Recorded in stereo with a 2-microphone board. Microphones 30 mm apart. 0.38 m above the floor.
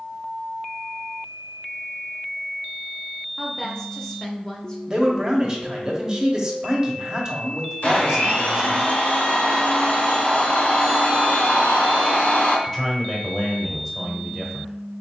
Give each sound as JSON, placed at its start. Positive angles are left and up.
{"t": 3.4, "sound": "a woman speaking", "side_deg": 25, "distance_m": 0.9}
{"t": 4.9, "sound": "a man speaking", "side_deg": -20, "distance_m": 1.2}
{"t": 7.8, "sound": "a blender", "side_deg": 60, "distance_m": 1.9}
{"t": 12.7, "sound": "a man speaking", "side_deg": 10, "distance_m": 1.2}